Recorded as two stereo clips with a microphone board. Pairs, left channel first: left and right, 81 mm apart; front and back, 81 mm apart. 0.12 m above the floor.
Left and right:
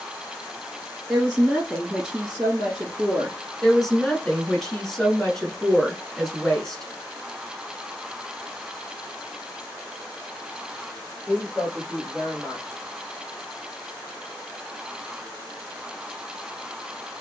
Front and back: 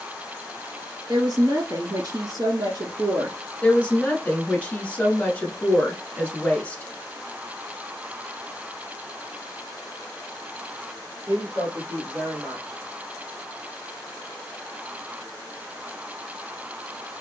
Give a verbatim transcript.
There was nothing which he so much abhorred, there was nothing which he so much abhorred as waste. David felt the heat very much.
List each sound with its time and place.
1.1 s a woman speaking: 175° right, 2 m
3.6 s a woman speaking: 20° left, 1.1 m
11.3 s a woman speaking: 165° left, 2 m